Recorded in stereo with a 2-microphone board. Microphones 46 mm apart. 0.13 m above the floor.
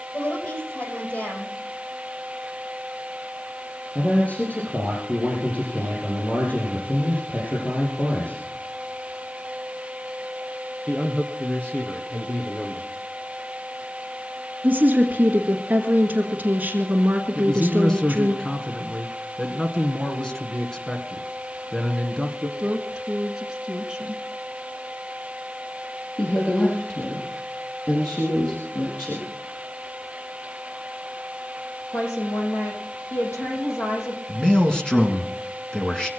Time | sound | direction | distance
0.1 | a woman speaking | 45° left (ahead or behind) | 5.5 m
4.0 | a man speaking | 40° left (ahead or behind) | 7 m
10.9 | a man speaking | 35° left (ahead or behind) | 2.0 m
14.6 | a woman speaking | 30° right (ahead or behind) | 1.6 m
17.4 | a man speaking | 10° left (ahead or behind) | 1.8 m
22.6 | a woman speaking | 15° right (ahead or behind) | 1.8 m
26.2 | a woman speaking | 60° left (ahead or behind) | 4 m
31.9 | a woman speaking | 70° left (ahead or behind) | 5.5 m
34.3 | a man speaking | 20° left (ahead or behind) | 1.8 m